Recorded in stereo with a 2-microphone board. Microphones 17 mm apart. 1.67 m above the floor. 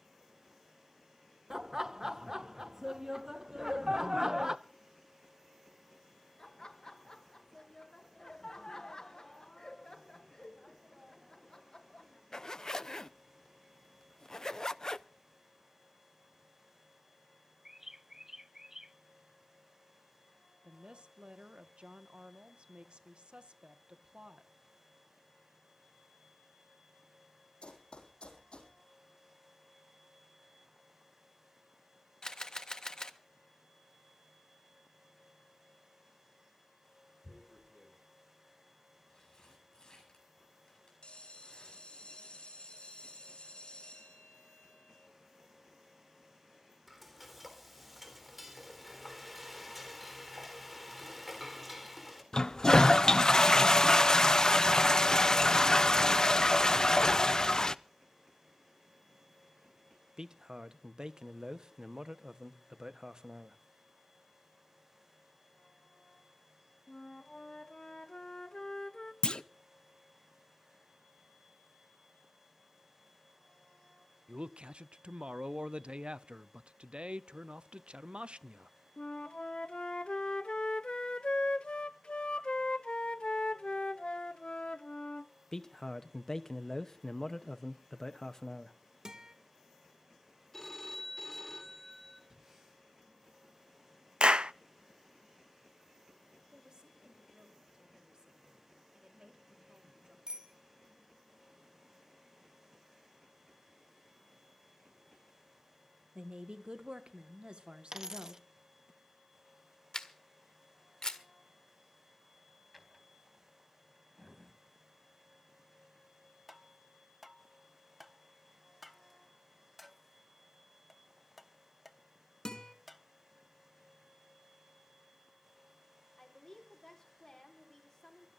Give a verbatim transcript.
Soy yo también. The missed letter of John Arnold's makes me suspect a plot. Beat hard and bake in a loaf in a moderate oven about half an hour. You'll catch it tomorrow or the day after, but today turn off to Chermashnya. Beat hard and bake in a loaf in a moderate oven about half an hour. They may be good workmen as far as they go. I believe the best plan will be to summon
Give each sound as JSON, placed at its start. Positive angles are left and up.
{"t": 1.5, "sound": "laughter", "side_deg": -30, "distance_m": 0.5}
{"t": 6.4, "sound": "laughter", "side_deg": 40, "distance_m": 1.7}
{"t": 12.3, "sound": "a zipper", "side_deg": 30, "distance_m": 0.5}
{"t": 17.6, "sound": "a bird", "side_deg": -25, "distance_m": 0.6}
{"t": 20.6, "sound": "a woman speaking", "side_deg": -80, "distance_m": 1.5}
{"t": 27.6, "sound": "running footsteps", "side_deg": 65, "distance_m": 4.5}
{"t": 32.2, "sound": "a camera shutter", "side_deg": 40, "distance_m": 1.2}
{"t": 37.2, "sound": "tearing paper", "side_deg": 40, "distance_m": 9.5}
{"t": 41.0, "sound": "a bell", "side_deg": 80, "distance_m": 4.5}
{"t": 46.9, "sound": "frying", "side_deg": -10, "distance_m": 3.5}
{"t": 52.3, "sound": "a toilet flushing", "side_deg": 35, "distance_m": 0.5}
{"t": 60.2, "sound": "a man speaking", "side_deg": -45, "distance_m": 1.0}
{"t": 66.9, "sound": "a flute", "side_deg": 40, "distance_m": 1.1}
{"t": 69.2, "sound": "a clunk", "side_deg": 60, "distance_m": 0.6}
{"t": 74.3, "sound": "a man speaking", "side_deg": -80, "distance_m": 0.6}
{"t": 79.0, "sound": "a flute", "side_deg": 70, "distance_m": 0.6}
{"t": 85.5, "sound": "a man speaking", "side_deg": 25, "distance_m": 0.8}
{"t": 89.0, "sound": "a guitar", "side_deg": -35, "distance_m": 2.0}
{"t": 90.5, "sound": "a phone ringing", "side_deg": 15, "distance_m": 2.5}
{"t": 92.3, "sound": "breathing", "side_deg": -25, "distance_m": 9.0}
{"t": 94.2, "sound": "a clap", "side_deg": -70, "distance_m": 0.6}
{"t": 96.5, "sound": "a woman speaking", "side_deg": -45, "distance_m": 4.0}
{"t": 100.3, "sound": "a bicycle bell", "side_deg": -50, "distance_m": 4.0}
{"t": 106.2, "sound": "a woman speaking", "side_deg": -65, "distance_m": 1.6}
{"t": 107.9, "sound": "a dropped coin", "side_deg": -35, "distance_m": 1.1}
{"t": 109.9, "sound": "a camera shutter", "side_deg": 40, "distance_m": 1.6}
{"t": 112.7, "sound": "a drawer", "side_deg": -10, "distance_m": 3.5}
{"t": 116.5, "sound": "tapping", "side_deg": -5, "distance_m": 1.3}
{"t": 122.5, "sound": "a guitar", "side_deg": 35, "distance_m": 3.0}
{"t": 126.2, "sound": "a woman speaking", "side_deg": 30, "distance_m": 6.0}